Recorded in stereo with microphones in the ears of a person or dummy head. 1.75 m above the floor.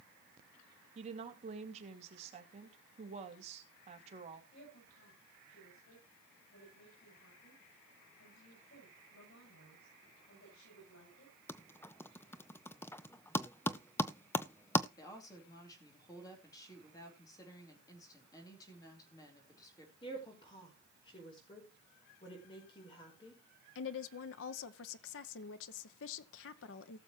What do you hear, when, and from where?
0.9 s a woman speaking: 35° right (ahead or behind), 2.5 m
4.5 s a woman speaking: 75° left (ahead or behind), 9.5 m
11.5 s typing on a keyboard: 15° left (ahead or behind), 0.5 m
15.0 s a woman speaking: 25° left (ahead or behind), 4 m
20.0 s a woman speaking: 35° left (ahead or behind), 5 m
23.8 s a woman speaking: 80° left, 0.8 m